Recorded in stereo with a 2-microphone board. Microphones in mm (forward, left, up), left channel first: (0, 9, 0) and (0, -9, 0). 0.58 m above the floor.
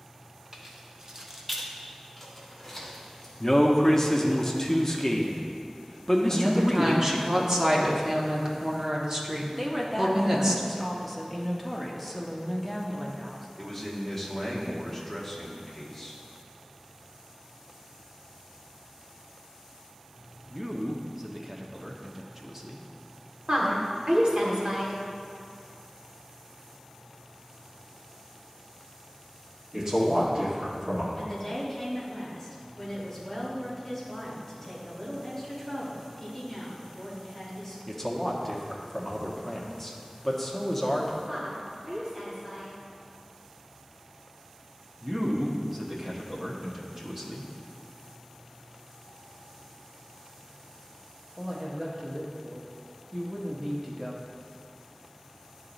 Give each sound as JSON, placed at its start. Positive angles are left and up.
{"t": 0.5, "sound": "keys jangling", "side_deg": -35, "distance_m": 0.9}
{"t": 3.4, "sound": "a man speaking", "side_deg": 25, "distance_m": 0.6}
{"t": 6.3, "sound": "a woman speaking", "side_deg": -35, "distance_m": 0.9}
{"t": 9.6, "sound": "a woman speaking", "side_deg": -5, "distance_m": 0.7}
{"t": 13.6, "sound": "a man speaking", "side_deg": 10, "distance_m": 1.0}
{"t": 20.5, "sound": "a man speaking", "side_deg": -20, "distance_m": 0.6}
{"t": 23.5, "sound": "a woman speaking", "side_deg": -45, "distance_m": 1.2}
{"t": 29.7, "sound": "a man speaking", "side_deg": -35, "distance_m": 1.5}
{"t": 31.2, "sound": "a woman speaking", "side_deg": 20, "distance_m": 2.0}
{"t": 37.9, "sound": "a man speaking", "side_deg": 10, "distance_m": 0.8}
{"t": 41.3, "sound": "a woman speaking", "side_deg": -5, "distance_m": 2.0}
{"t": 45.0, "sound": "a man speaking", "side_deg": -20, "distance_m": 0.8}
{"t": 51.4, "sound": "a man speaking", "side_deg": -15, "distance_m": 0.8}